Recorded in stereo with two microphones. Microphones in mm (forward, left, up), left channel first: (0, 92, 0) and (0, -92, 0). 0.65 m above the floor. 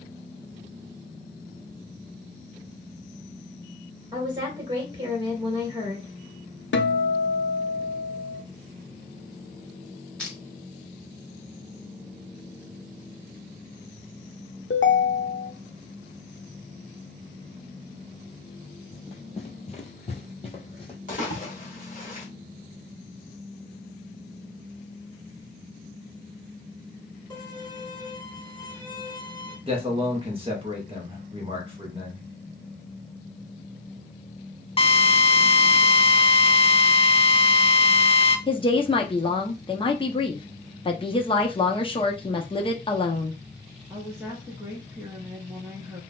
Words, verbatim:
I was at the Great Pyramid when I heard. Death alone can separate them, remarked Ferdinand. His days might be long, they might be brief, but be his life long or short, he must live it alone. I was at the Great Pyramid when I heard.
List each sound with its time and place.
4.1 s a woman speaking: 25° right (ahead or behind), 1.7 m
6.7 s a guitar: 75° left (ahead or behind), 0.5 m
10.2 s crushing: 5° left (ahead or behind), 1.9 m
14.7 s a ringtone: 75° left (ahead or behind), 0.5 m
18.9 s running footsteps: 30° left (ahead or behind), 0.8 m
21.1 s a splash: 45° left (ahead or behind), 1.4 m
27.3 s a violin: 20° left (ahead or behind), 1.7 m
29.7 s a man speaking: 30° right (ahead or behind), 1.2 m
34.8 s a drill: 30° left (ahead or behind), 0.6 m
38.5 s a woman speaking: 25° left (ahead or behind), 0.6 m
43.9 s a woman speaking: 15° right (ahead or behind), 1.0 m